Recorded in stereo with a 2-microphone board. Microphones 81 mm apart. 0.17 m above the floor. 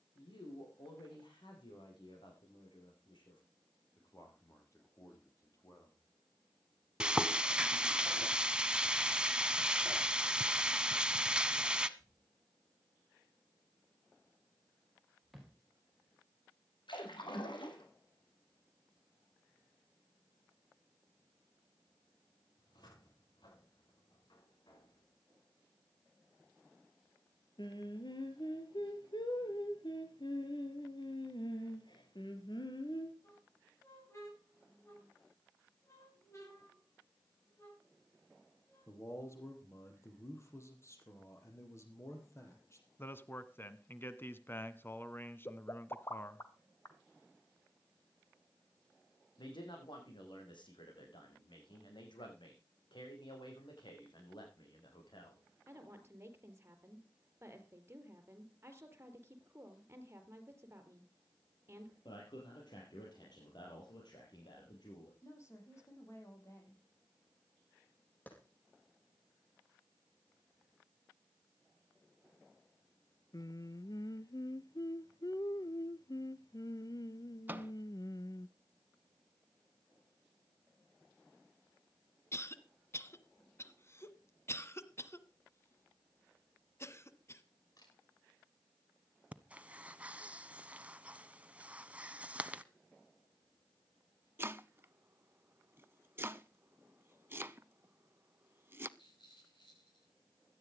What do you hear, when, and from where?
0.1 s a woman speaking: 80° left, 9 m
4.0 s a man speaking: 45° left (ahead or behind), 5.5 m
7.0 s frying: 10° right (ahead or behind), 1.0 m
12.0 s a thud: centre (ahead or behind), 5.5 m
16.9 s a splash: 80° left, 3.5 m
22.6 s a cupboard door: 65° left (ahead or behind), 9.5 m
27.6 s singing: 70° left (ahead or behind), 2.5 m
33.2 s a squeak: 40° left (ahead or behind), 9.5 m
38.9 s a man speaking: 35° left (ahead or behind), 4.5 m
43.0 s a man speaking: 30° left (ahead or behind), 1.5 m
45.5 s a pop: 40° left (ahead or behind), 2 m
49.4 s a man speaking: 80° left, 8 m
55.7 s a woman speaking: 30° right (ahead or behind), 3.5 m
62.0 s a man speaking: 65° left (ahead or behind), 5.5 m
65.2 s a woman speaking: 40° left (ahead or behind), 7.5 m
68.3 s a clap: 20° left (ahead or behind), 5.5 m
73.3 s singing: 55° left (ahead or behind), 0.5 m
77.5 s a microwave: 25° right (ahead or behind), 1.0 m
82.3 s a cough: 35° left (ahead or behind), 1.8 m
87.8 s a camera shutter: 50° left (ahead or behind), 8.5 m
89.3 s breathing: 15° right (ahead or behind), 1.0 m
94.4 s chopping: 30° right (ahead or behind), 0.7 m
99.0 s a rattle: 75° left (ahead or behind), 9 m